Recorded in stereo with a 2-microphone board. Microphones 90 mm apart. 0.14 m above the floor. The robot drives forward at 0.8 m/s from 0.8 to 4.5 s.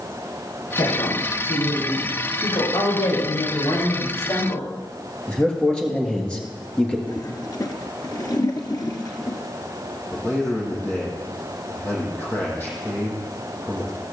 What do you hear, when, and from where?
0.8 s a woman speaking: 75° left (ahead or behind), 5.5 m; by 4.7 s 60° left (ahead or behind), 6 m
5.3 s a man speaking: 10° left (ahead or behind), 3 m
7.1 s a toilet flushing: 45° left (ahead or behind), 1.4 m
10.1 s a man speaking: 20° left (ahead or behind), 4 m